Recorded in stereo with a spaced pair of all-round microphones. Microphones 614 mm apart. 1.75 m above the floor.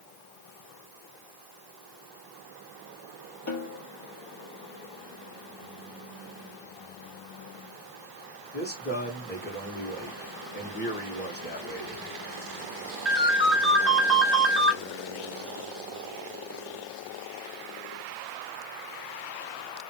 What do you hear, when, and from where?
3.5 s a snare drum: 25° left (ahead or behind), 1.5 m
8.5 s a man speaking: 15° left (ahead or behind), 1.8 m
13.1 s a ringtone: 40° right (ahead or behind), 1.5 m